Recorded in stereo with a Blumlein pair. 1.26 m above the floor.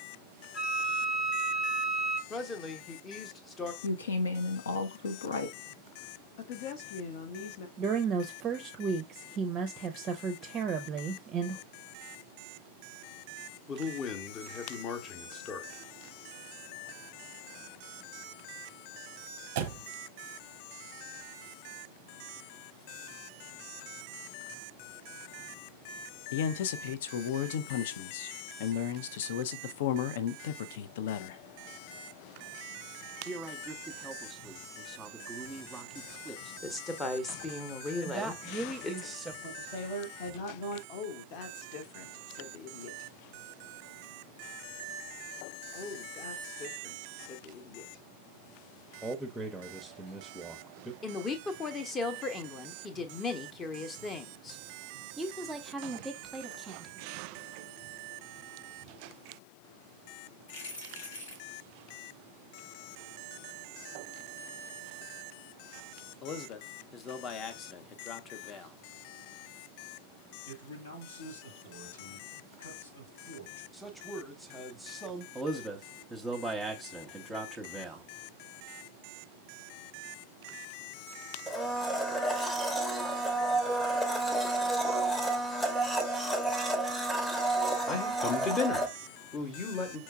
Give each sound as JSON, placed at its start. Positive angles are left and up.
{"t": 0.5, "sound": "a flute", "azimuth_deg": 20, "distance_m": 1.1}
{"t": 2.3, "sound": "a man speaking", "azimuth_deg": 25, "distance_m": 0.9}
{"t": 3.8, "sound": "a woman speaking", "azimuth_deg": 65, "distance_m": 0.8}
{"t": 6.4, "sound": "a woman speaking", "azimuth_deg": 50, "distance_m": 0.7}
{"t": 7.8, "sound": "a woman speaking", "azimuth_deg": -30, "distance_m": 0.5}
{"t": 13.7, "sound": "a man speaking", "azimuth_deg": 30, "distance_m": 0.9}
{"t": 19.6, "sound": "a door slam", "azimuth_deg": -50, "distance_m": 0.6}
{"t": 26.3, "sound": "a man speaking", "azimuth_deg": 55, "distance_m": 0.5}
{"t": 33.2, "sound": "a man speaking", "azimuth_deg": -10, "distance_m": 0.9}
{"t": 36.6, "sound": "a woman speaking", "azimuth_deg": 15, "distance_m": 0.9}
{"t": 38.0, "sound": "a woman speaking", "azimuth_deg": -5, "distance_m": 0.8}
{"t": 39.4, "sound": "a man speaking", "azimuth_deg": 45, "distance_m": 1.2}
{"t": 40.9, "sound": "a woman speaking", "azimuth_deg": 40, "distance_m": 0.9}
{"t": 45.7, "sound": "a woman speaking", "azimuth_deg": 35, "distance_m": 0.9}
{"t": 49.0, "sound": "a man speaking", "azimuth_deg": 0, "distance_m": 0.7}
{"t": 51.0, "sound": "a woman speaking", "azimuth_deg": 25, "distance_m": 0.9}
{"t": 55.2, "sound": "a woman speaking", "azimuth_deg": -5, "distance_m": 0.9}
{"t": 60.5, "sound": "keys jangling", "azimuth_deg": 60, "distance_m": 1.4}
{"t": 66.2, "sound": "a man speaking", "azimuth_deg": 30, "distance_m": 0.7}
{"t": 70.5, "sound": "a man speaking", "azimuth_deg": 70, "distance_m": 1.5}
{"t": 73.7, "sound": "a man speaking", "azimuth_deg": 0, "distance_m": 0.9}
{"t": 75.3, "sound": "a man speaking", "azimuth_deg": -5, "distance_m": 0.9}
{"t": 81.5, "sound": "a blender", "azimuth_deg": 5, "distance_m": 0.8}
{"t": 87.9, "sound": "a man speaking", "azimuth_deg": 25, "distance_m": 1.0}